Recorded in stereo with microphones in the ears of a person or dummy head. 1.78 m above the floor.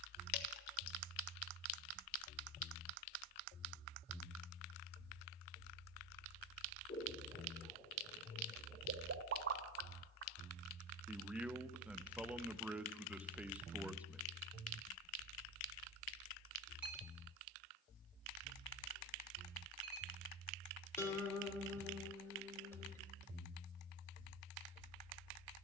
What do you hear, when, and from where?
0.3 s dripping: 60° left (ahead or behind), 1.3 m
6.9 s scissors: 35° left (ahead or behind), 5 m
8.9 s a pop: 70° right (ahead or behind), 1.8 m
11.1 s a man speaking: 10° right (ahead or behind), 0.6 m
16.8 s a clink: 10° right (ahead or behind), 5 m
21.0 s a guitar: 15° left (ahead or behind), 3 m